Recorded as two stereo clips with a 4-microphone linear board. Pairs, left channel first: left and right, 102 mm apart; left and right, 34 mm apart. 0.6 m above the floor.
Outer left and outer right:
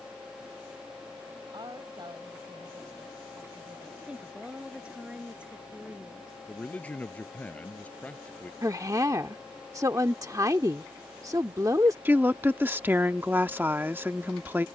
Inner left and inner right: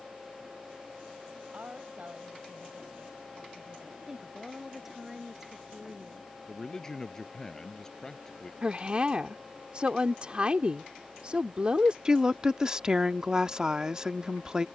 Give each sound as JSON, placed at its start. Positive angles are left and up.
{"t": 1.5, "sound": "a woman speaking", "side_deg": -50}
{"t": 4.1, "sound": "a woman speaking", "side_deg": -10}
{"t": 6.5, "sound": "a man speaking", "side_deg": 15}
{"t": 8.6, "sound": "a woman speaking", "side_deg": -35}
{"t": 12.1, "sound": "a woman speaking", "side_deg": -20}